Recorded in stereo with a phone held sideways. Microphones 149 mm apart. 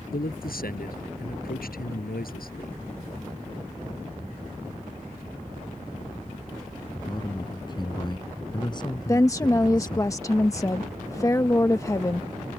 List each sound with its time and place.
0.1 s a man speaking: 90° left
7.1 s a man speaking: 30° left (ahead or behind)
9.1 s a woman speaking: 20° left (ahead or behind)